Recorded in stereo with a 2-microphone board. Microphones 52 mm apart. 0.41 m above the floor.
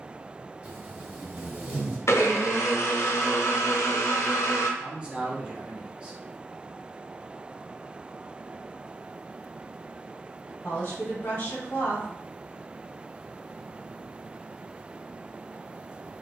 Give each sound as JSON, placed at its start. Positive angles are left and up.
{"t": 0.6, "sound": "tape being pulled", "side_deg": -15, "distance_m": 2.0}
{"t": 2.1, "sound": "a blender", "side_deg": 70, "distance_m": 0.6}
{"t": 4.8, "sound": "a man speaking", "side_deg": -20, "distance_m": 0.7}
{"t": 10.6, "sound": "a woman speaking", "side_deg": 40, "distance_m": 1.4}